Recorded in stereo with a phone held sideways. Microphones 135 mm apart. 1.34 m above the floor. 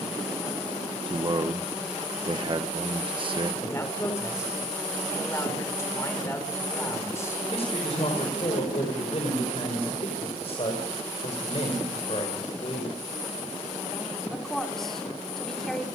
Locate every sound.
1.1 s a man speaking: 40° right (ahead or behind), 1.2 m
3.6 s a man speaking: 20° left (ahead or behind), 5.5 m
7.5 s a man speaking: 50° left (ahead or behind), 4.5 m
14.3 s a woman speaking: 5° left (ahead or behind), 4 m